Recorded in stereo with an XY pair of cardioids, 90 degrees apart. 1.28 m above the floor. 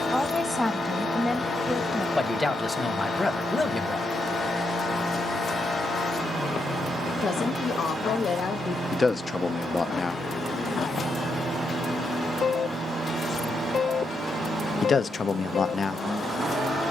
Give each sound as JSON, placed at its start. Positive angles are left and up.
{"t": 0.1, "sound": "a woman speaking", "azimuth_deg": 10, "distance_m": 1.4}
{"t": 2.1, "sound": "a man speaking", "azimuth_deg": 25, "distance_m": 1.2}
{"t": 7.2, "sound": "a woman speaking", "azimuth_deg": 65, "distance_m": 1.2}
{"t": 8.9, "sound": "a man speaking", "azimuth_deg": 30, "distance_m": 0.7}
{"t": 14.8, "sound": "a man speaking", "azimuth_deg": 50, "distance_m": 0.6}